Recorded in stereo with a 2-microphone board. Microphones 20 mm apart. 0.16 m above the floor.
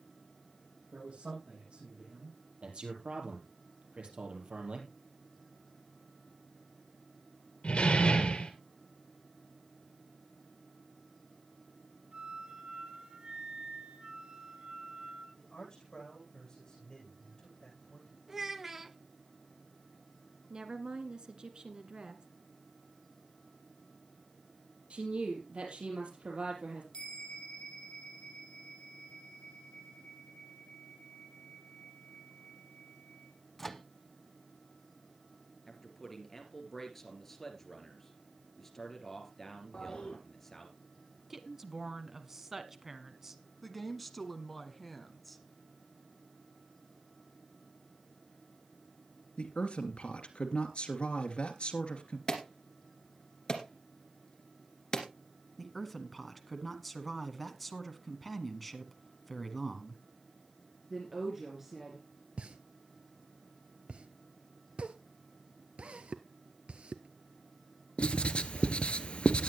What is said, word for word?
There was something, it seemed to him. That's your problem, Chris told him firmly. Arched brow versus midden took that point. Mama. Never mind this Egyptian address. She knew that she must provide for her. After putting ample brakes on the sledge runners, we started off downhill in the south. Kittens born of such parents. The game's still in my hands. The earthen pot could not survive that sort of... Con the earthen pot could not survive that sort of companionship very long. Then Ojo said...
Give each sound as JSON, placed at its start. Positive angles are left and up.
{"t": 0.9, "sound": "a man speaking", "side_deg": -80, "distance_m": 8.0}
{"t": 2.6, "sound": "a man speaking", "side_deg": -70, "distance_m": 4.0}
{"t": 7.6, "sound": "a door slam", "side_deg": 70, "distance_m": 2.5}
{"t": 12.1, "sound": "a flute", "side_deg": -60, "distance_m": 3.0}
{"t": 15.4, "sound": "a man speaking", "side_deg": 35, "distance_m": 10.0}
{"t": 18.3, "sound": "a child speaking", "side_deg": -15, "distance_m": 0.6}
{"t": 20.5, "sound": "a woman speaking", "side_deg": -45, "distance_m": 1.6}
{"t": 24.9, "sound": "a woman speaking", "side_deg": -70, "distance_m": 4.5}
{"t": 26.9, "sound": "a bell", "side_deg": 55, "distance_m": 6.5}
{"t": 33.6, "sound": "a microwave", "side_deg": 10, "distance_m": 0.8}
{"t": 35.7, "sound": "a man speaking", "side_deg": 10, "distance_m": 3.0}
{"t": 39.7, "sound": "a toilet flushing", "side_deg": 50, "distance_m": 4.5}
{"t": 41.3, "sound": "a woman speaking", "side_deg": -20, "distance_m": 1.2}
{"t": 43.6, "sound": "a woman speaking", "side_deg": 5, "distance_m": 1.5}
{"t": 49.4, "sound": "a woman speaking", "side_deg": 65, "distance_m": 2.5}
{"t": 52.3, "sound": "an alarm", "side_deg": 35, "distance_m": 2.5}
{"t": 55.6, "sound": "a woman speaking", "side_deg": 5, "distance_m": 1.7}
{"t": 60.9, "sound": "a woman speaking", "side_deg": -10, "distance_m": 2.5}
{"t": 62.4, "sound": "a pop", "side_deg": -70, "distance_m": 1.0}
{"t": 68.0, "sound": "writing", "side_deg": 65, "distance_m": 0.7}